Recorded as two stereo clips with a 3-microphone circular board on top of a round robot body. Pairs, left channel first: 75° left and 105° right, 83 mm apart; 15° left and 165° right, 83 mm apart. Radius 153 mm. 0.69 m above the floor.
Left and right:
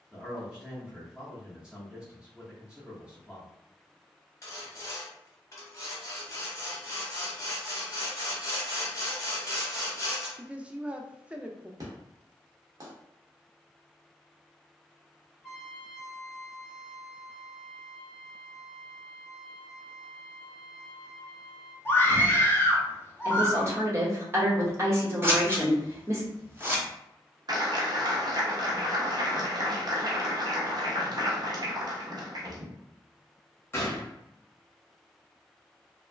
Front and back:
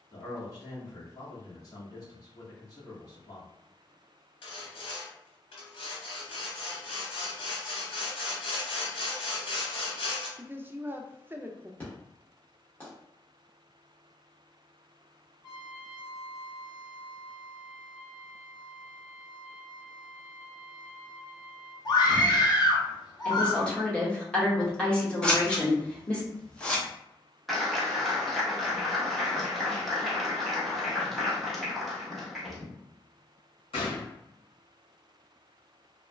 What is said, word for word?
The Earl of Stanford followed him at some distance with a considerable supply. Because you have finical. At this alternative, uttered with icy deliberation, Miss...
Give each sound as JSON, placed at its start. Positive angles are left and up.
{"t": 0.1, "sound": "a man speaking", "azimuth_deg": -25, "distance_m": 1.3}
{"t": 4.4, "sound": "sawing", "azimuth_deg": 15, "distance_m": 1.0}
{"t": 10.4, "sound": "a woman speaking", "azimuth_deg": -160, "distance_m": 0.5}
{"t": 11.8, "sound": "an explosion", "azimuth_deg": -60, "distance_m": 0.8}
{"t": 15.4, "sound": "a trumpet", "azimuth_deg": -15, "distance_m": 1.6}
{"t": 21.9, "sound": "a scream", "azimuth_deg": 15, "distance_m": 1.2}
{"t": 23.2, "sound": "a woman speaking", "azimuth_deg": -60, "distance_m": 1.4}
{"t": 25.2, "sound": "scissors", "azimuth_deg": -60, "distance_m": 1.1}
{"t": 27.5, "sound": "a clap", "azimuth_deg": -75, "distance_m": 0.9}
{"t": 33.7, "sound": "a gunshot", "azimuth_deg": 10, "distance_m": 1.0}